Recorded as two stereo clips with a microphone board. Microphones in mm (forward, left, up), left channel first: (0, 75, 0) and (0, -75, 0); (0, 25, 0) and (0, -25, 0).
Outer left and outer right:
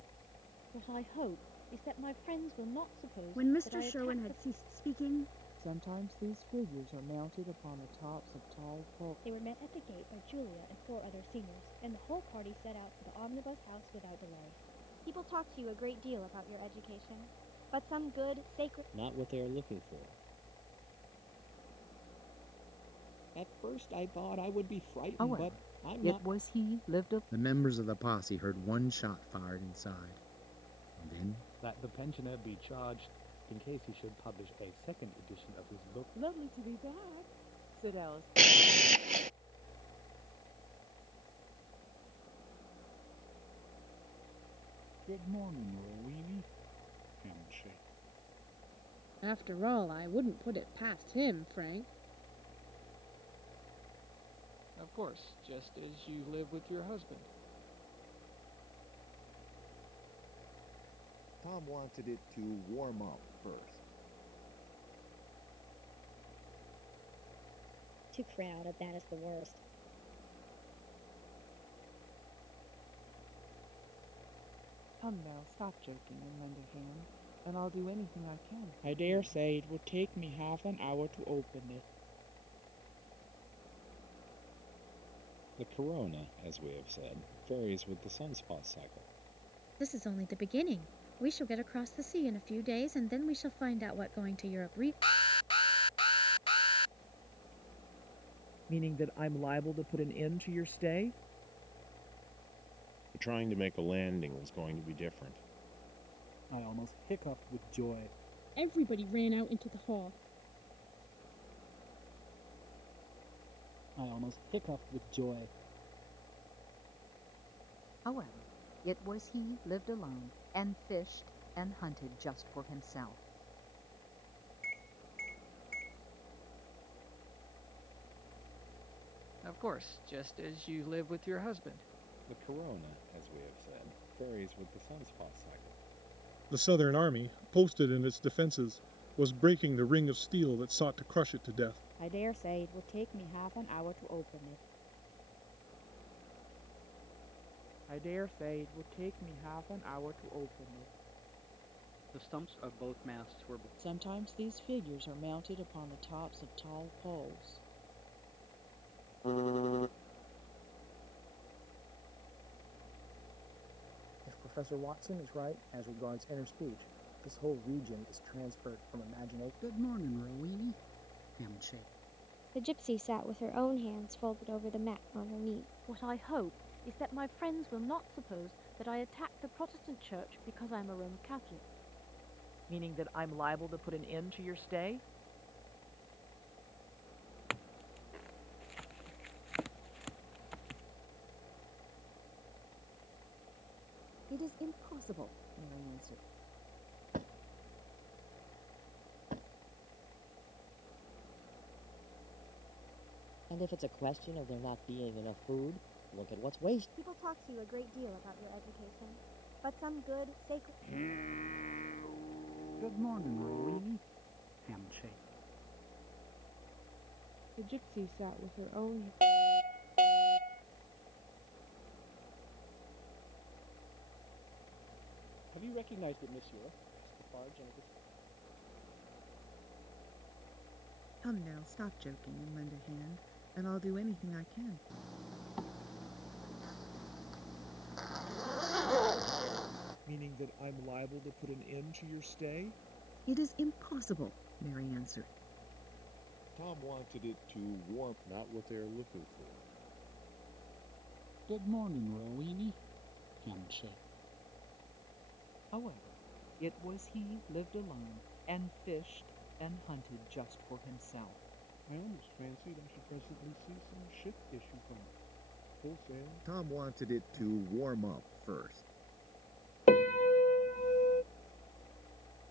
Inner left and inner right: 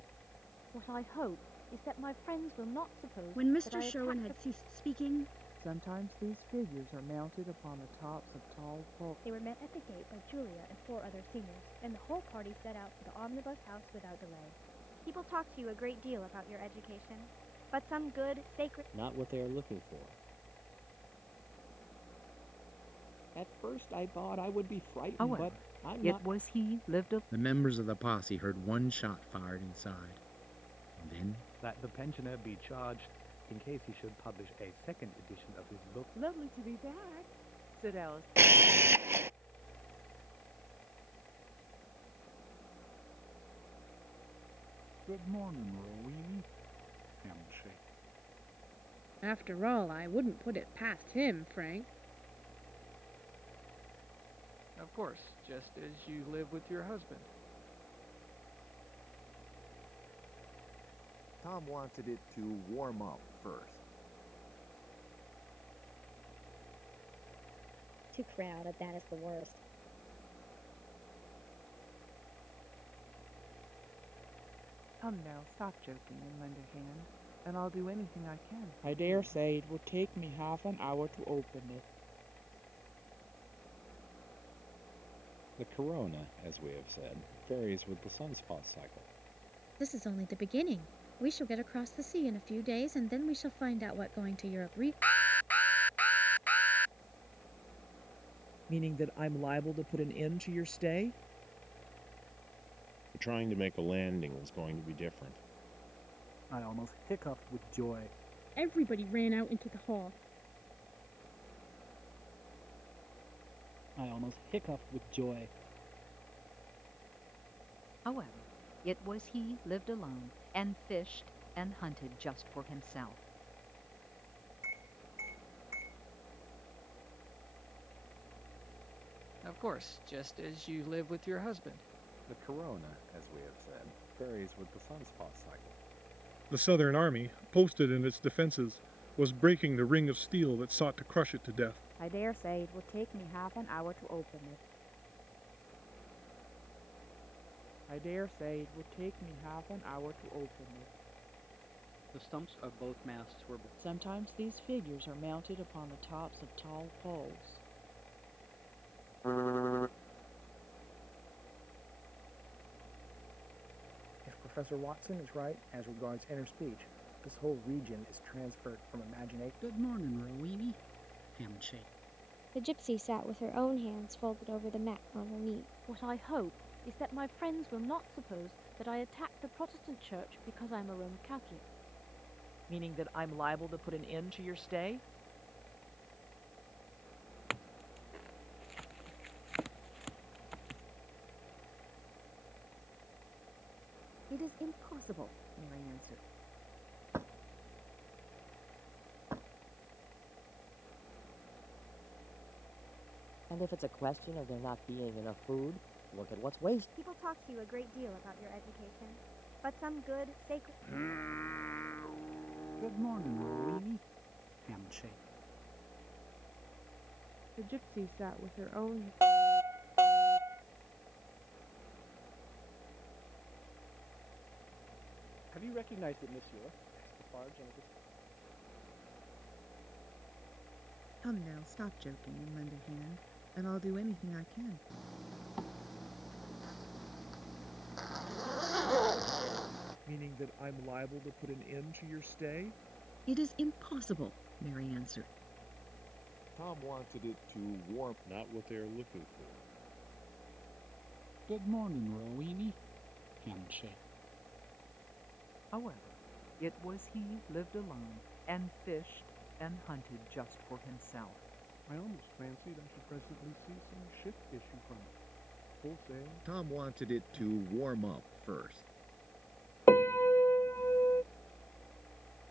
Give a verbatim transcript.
What I hope is that my friends will not suppose When Mister Sherwin had ceased speaking, sometimes these figures are mounted upon the tops of tall poles. They were met at the gate by Julia and four other seniors, and the whole party set out for the Omnibus House without delay. People talk to you a great deal about your education, but some good, sacred... Not what they are looking for. At first I thought I would be frightened, However, but I'm it not... was he lived up... The members of the posse heard one shot fired inside. And then... That the pensioner be charged in case he should publish a second edition of his book. Lovely to be back, said Alice. Good morning, Louise. Handshake. After all, I wouldn't put it past him, Frank. Of course, just as you live with your husband. Tom wanted it to warm up first. Too crowded, that is the worst. Come now, stop joking and lend a hand, and I'll do anything I can. I dare say it would take me half an hour to open it. The corona, as we have said, varies with the sunspot cycle. This is only the beginning. We shall get across the sea in a few days, and then we shall find out what going to Europe re- Meaning that I'm liable to put an end to your stay? Trying to make a landing was going to be different. I almost hiccuped with joy. Everybody ran out into the hall. I almost hiccuped with joy. However, it was he lived alone, and fished and hunted just for himself. Of course, just as you live with your husband. The corona, as we have said, varies with the sunspot cycle. The Southern Army, posted in its defenses, was breaking the ring of steel that sought to crush it to death. I dare say it will take me half an hour to open it. I dare say it will take me half an hour to open it. The stumps of both masts were... Sometimes these figures are mounted upon the tops of tall poles. If Professor Watson is right as regards inner speech, this whole region is transferred from imagination... Good morning, Rowena. Handshake. The gypsy sat with her own hands folded over the mat on her knee. What I hope is that my friends will not suppose that I attack the Protestant Church because I'm a Roman Catholic. Meaning that I'm liable to put an end to your stay? It is impossible, Mary answered. And if it's a question of there not being enough food, look at what's wasted. People talk to you a great deal about your education, but some good, sacred... Good morning, Rowena. Handshake. The gypsy sat with her own... Have you recognized it, monsieur? The barge on the... Come now, stop joking and lend a hand, and I'll do anything I can. Meaning that I'm liable to put an end to your stay? It is impossible, Mary answered. Tom wanted it to warm... Not what they are looking for. Good morning, Rowena. Handshake. However, it was he lived alone, and fished and hunted just for himself. I almost fancied I should presently see some ship issue from it. Full sail. Tom wanted it to warm up first.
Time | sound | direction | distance
0.7 | a woman speaking | 55° left (ahead or behind) | ?
3.4 | a woman speaking | 15° left (ahead or behind) | ?
5.6 | a woman speaking | 45° right (ahead or behind) | ?
9.2 | a woman speaking | 45° left (ahead or behind) | ?
15.1 | a woman speaking | 35° right (ahead or behind) | ?
18.9 | a man speaking | 50° right (ahead or behind) | ?
23.4 | a man speaking | 45° left (ahead or behind) | ?
25.2 | a woman speaking | 30° left (ahead or behind) | ?
27.3 | a man speaking | 25° left (ahead or behind) | ?
31.6 | a man speaking | 35° left (ahead or behind) | ?
36.1 | a woman speaking | 35° right (ahead or behind) | ?
38.4 | a camera shutter | 60° right (ahead or behind) | ?
45.1 | a man speaking | 55° right (ahead or behind) | ?
49.2 | a woman speaking | 30° right (ahead or behind) | ?
54.8 | a man speaking | 40° right (ahead or behind) | ?
61.4 | a man speaking | 60° left (ahead or behind) | ?
68.1 | a woman speaking | 50° right (ahead or behind) | ?
75.0 | a woman speaking | 40° right (ahead or behind) | ?
78.8 | a woman speaking | 60° right (ahead or behind) | ?
85.6 | a man speaking | 50° right (ahead or behind) | ?
89.8 | a woman speaking | centre (ahead or behind) | ?
95.0 | an alarm | 35° left (ahead or behind) | ?
98.7 | a man speaking | 10° left (ahead or behind) | ?
103.1 | a man speaking | centre (ahead or behind) | ?
106.5 | a man speaking | 55° left (ahead or behind) | ?
108.6 | a woman speaking | 40° left (ahead or behind) | ?
114.0 | a man speaking | 30° right (ahead or behind) | ?
118.0 | a woman speaking | 20° left (ahead or behind) | ?
124.6 | a microwave | 75° right (ahead or behind) | ?
129.4 | a man speaking | 10° right (ahead or behind) | ?
132.3 | a man speaking | 60° right (ahead or behind) | ?
136.5 | a man speaking | 35° right (ahead or behind) | ?
142.0 | a woman speaking | 50° left (ahead or behind) | ?
147.9 | a woman speaking | 10° right (ahead or behind) | ?
152.1 | a man speaking | 5° right (ahead or behind) | ?
153.8 | a woman speaking | 35° right (ahead or behind) | ?
159.2 | typing on a keyboard | 50° left (ahead or behind) | ?
164.3 | a man speaking | 30° right (ahead or behind) | ?
169.6 | a man speaking | 25° left (ahead or behind) | ?
172.6 | a woman speaking | 5° left (ahead or behind) | ?
175.9 | a woman speaking | 5° left (ahead or behind) | ?
182.7 | a man speaking | 10° right (ahead or behind) | ?
187.5 | a clink | centre (ahead or behind) | ?
194.3 | a woman speaking | 35° right (ahead or behind) | ?
197.1 | a drawer | 65° right (ahead or behind) | ?
203.5 | a man speaking | 55° left (ahead or behind) | ?
207.0 | a woman speaking | 30° right (ahead or behind) | ?
210.8 | singing | 55° left (ahead or behind) | ?
212.8 | a man speaking | 10° right (ahead or behind) | ?
217.6 | a woman speaking | 45° right (ahead or behind) | ?
219.2 | a fire alarm | 65° right (ahead or behind) | ?
225.5 | a man speaking | 45° left (ahead or behind) | ?
231.2 | a woman speaking | 5° left (ahead or behind) | ?
234.9 | a zipper | 5° right (ahead or behind) | ?
240.1 | a man speaking | 50° right (ahead or behind) | ?
243.3 | a woman speaking | 20° left (ahead or behind) | ?
246.6 | a man speaking | 60° left (ahead or behind) | ?
248.2 | a man speaking | 25° right (ahead or behind) | ?
251.5 | a man speaking | 35° right (ahead or behind) | ?
255.7 | a woman speaking | 45° left (ahead or behind) | ?
261.9 | a man speaking | 55° left (ahead or behind) | ?
266.4 | a man speaking | 20° right (ahead or behind) | ?
269.9 | a piano | 60° left (ahead or behind) | ?